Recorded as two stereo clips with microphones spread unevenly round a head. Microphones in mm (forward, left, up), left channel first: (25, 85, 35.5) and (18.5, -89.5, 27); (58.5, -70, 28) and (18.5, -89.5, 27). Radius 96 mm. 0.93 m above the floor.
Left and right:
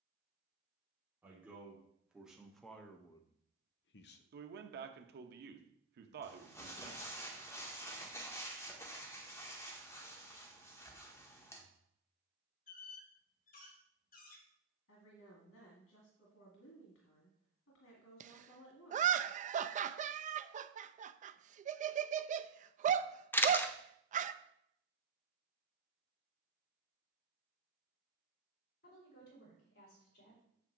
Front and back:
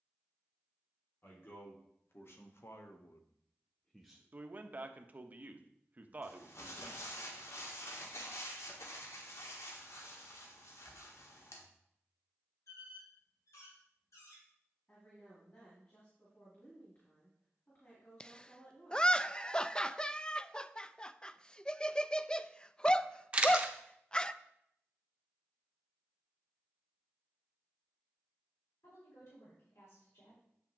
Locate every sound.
1.2 s a man speaking: 10° right, 2.5 m; by 4.2 s 125° left, 0.8 m
4.3 s a man speaking: 105° right, 1.0 m
6.2 s crumpling: 15° left, 1.3 m
12.7 s a squeak: 45° left, 1.9 m
14.9 s a woman speaking: 90° left, 1.9 m
18.2 s laughter: 45° right, 0.5 m
23.3 s a camera shutter: 165° left, 0.6 m
28.8 s a woman speaking: 55° left, 4.5 m